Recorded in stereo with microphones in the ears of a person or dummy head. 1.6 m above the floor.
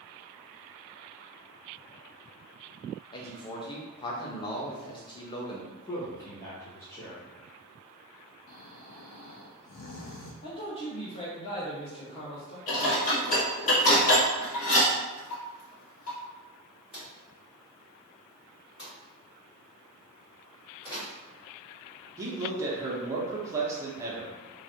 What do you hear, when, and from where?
3.1 s a man speaking: 30° left (ahead or behind), 0.6 m
5.8 s a man speaking: 15° left (ahead or behind), 1.3 m
8.5 s snoring: 55° left (ahead or behind), 0.5 m
10.4 s a man speaking: 30° left (ahead or behind), 0.6 m
12.7 s dishes clattering: 45° left (ahead or behind), 1.7 m
16.9 s a drawer: 30° left (ahead or behind), 1.8 m
22.2 s a man speaking: 20° right (ahead or behind), 0.6 m